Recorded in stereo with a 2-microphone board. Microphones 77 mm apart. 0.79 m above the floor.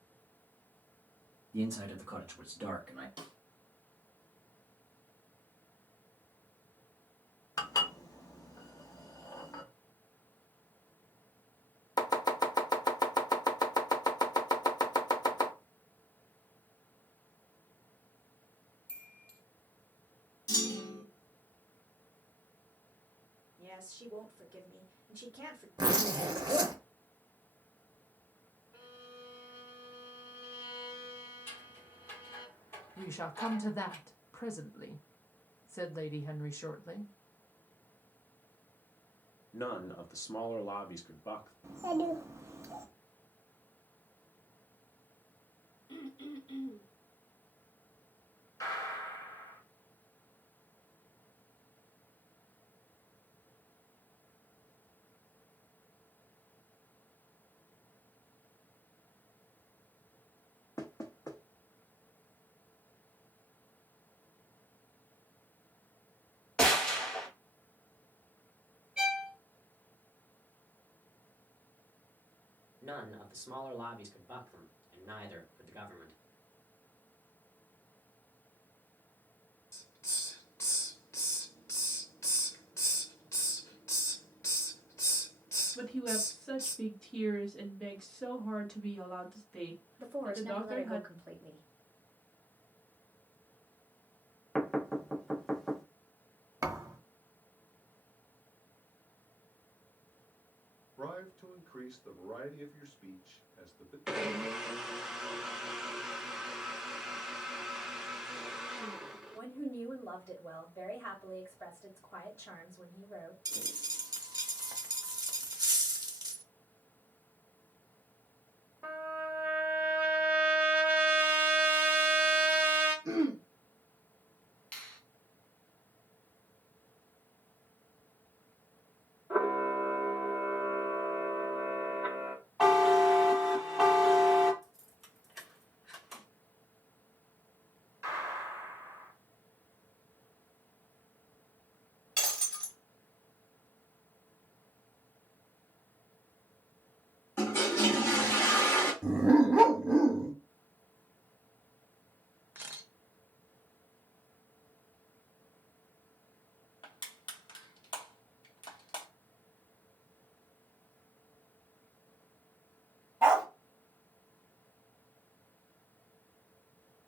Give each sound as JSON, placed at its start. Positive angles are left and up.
{"t": 1.5, "sound": "a man speaking", "side_deg": -45, "distance_m": 1.4}
{"t": 3.2, "sound": "a snare drum", "side_deg": -70, "distance_m": 0.6}
{"t": 7.6, "sound": "dishes clattering", "side_deg": 50, "distance_m": 0.7}
{"t": 12.0, "sound": "chopping", "side_deg": 60, "distance_m": 0.7}
{"t": 18.9, "sound": "a chime", "side_deg": -55, "distance_m": 1.1}
{"t": 20.5, "sound": "a clunk", "side_deg": 50, "distance_m": 1.3}
{"t": 23.6, "sound": "a woman speaking", "side_deg": -25, "distance_m": 1.2}
{"t": 25.8, "sound": "a zipper", "side_deg": -60, "distance_m": 0.8}
{"t": 28.7, "sound": "a violin", "side_deg": -35, "distance_m": 1.4}
{"t": 31.5, "sound": "scissors", "side_deg": 30, "distance_m": 1.2}
{"t": 33.0, "sound": "a woman speaking", "side_deg": 35, "distance_m": 0.6}
{"t": 39.5, "sound": "a man speaking", "side_deg": 45, "distance_m": 0.8}
{"t": 41.6, "sound": "a child speaking", "side_deg": -35, "distance_m": 0.6}
{"t": 45.9, "sound": "throat clearing", "side_deg": 65, "distance_m": 1.0}
{"t": 48.6, "sound": "a gunshot", "side_deg": 50, "distance_m": 1.2}
{"t": 60.8, "sound": "knocking", "side_deg": 45, "distance_m": 0.7}
{"t": 66.6, "sound": "a gunshot", "side_deg": 10, "distance_m": 1.0}
{"t": 69.0, "sound": "a violin", "side_deg": -10, "distance_m": 0.6}
{"t": 72.8, "sound": "a man speaking", "side_deg": -30, "distance_m": 1.4}
{"t": 79.7, "sound": "a hiss", "side_deg": 40, "distance_m": 0.7}
{"t": 85.8, "sound": "a woman speaking", "side_deg": 10, "distance_m": 1.3}
{"t": 90.0, "sound": "a woman speaking", "side_deg": -25, "distance_m": 1.1}
{"t": 94.5, "sound": "knocking", "side_deg": 0, "distance_m": 0.8}
{"t": 96.6, "sound": "a thud", "side_deg": -45, "distance_m": 0.7}
{"t": 101.0, "sound": "a man speaking", "side_deg": 0, "distance_m": 1.3}
{"t": 104.1, "sound": "a blender", "side_deg": -10, "distance_m": 0.5}
{"t": 109.3, "sound": "a woman speaking", "side_deg": 25, "distance_m": 1.7}
{"t": 113.5, "sound": "a dropped coin", "side_deg": -60, "distance_m": 0.7}
{"t": 118.8, "sound": "a trumpet", "side_deg": -30, "distance_m": 0.8}
{"t": 123.0, "sound": "throat clearing", "side_deg": -45, "distance_m": 0.8}
{"t": 124.7, "sound": "a finger snap", "side_deg": 15, "distance_m": 0.7}
{"t": 129.3, "sound": "a camera shutter", "side_deg": -20, "distance_m": 1.3}
{"t": 132.6, "sound": "a buzzer", "side_deg": -5, "distance_m": 0.9}
{"t": 134.6, "sound": "keys jangling", "side_deg": -5, "distance_m": 1.1}
{"t": 138.0, "sound": "a gunshot", "side_deg": -40, "distance_m": 1.0}
{"t": 142.2, "sound": "breaking glass", "side_deg": 10, "distance_m": 1.4}
{"t": 147.4, "sound": "a toilet flushing", "side_deg": 30, "distance_m": 1.2}
{"t": 149.0, "sound": "a dog barking", "side_deg": -15, "distance_m": 0.8}
{"t": 152.6, "sound": "a camera shutter", "side_deg": -30, "distance_m": 0.7}
{"t": 156.8, "sound": "crushing", "side_deg": 85, "distance_m": 0.8}
{"t": 163.2, "sound": "a dog barking", "side_deg": -25, "distance_m": 0.8}